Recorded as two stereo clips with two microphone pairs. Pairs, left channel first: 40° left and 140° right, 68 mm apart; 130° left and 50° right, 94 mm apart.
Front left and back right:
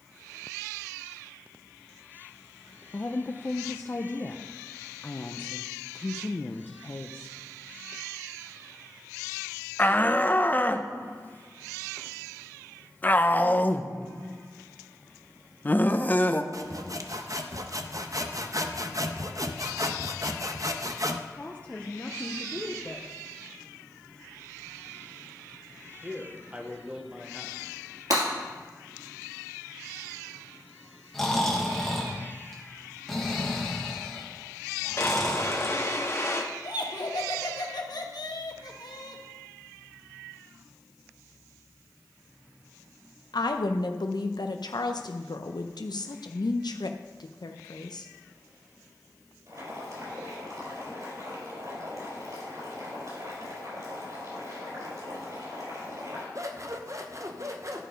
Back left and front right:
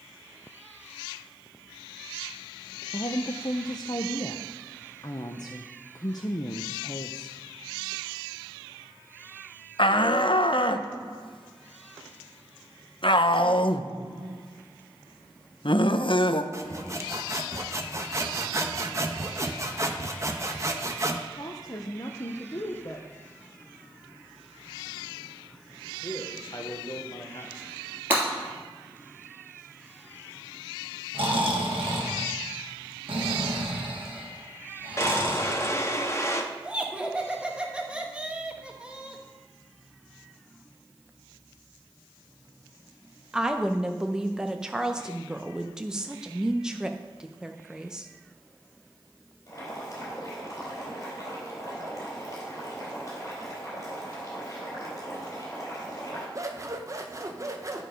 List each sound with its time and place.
2.9 s a woman speaking: 95° left, 0.5 m
9.8 s a shout: 105° left, 0.6 m
16.5 s sawing: 110° right, 0.6 m
21.3 s a woman speaking: 105° left, 0.7 m
26.0 s a man speaking: 150° left, 1.0 m
28.1 s breaking glass: 120° right, 3 m
31.1 s snoring: 45° right, 1.5 m
35.0 s a drawer: 80° left, 0.7 m
36.6 s laughter: 30° left, 1.2 m
43.3 s a woman speaking: 35° left, 0.5 m
49.5 s boiling: 175° right, 3.5 m
56.4 s scissors: 105° right, 0.8 m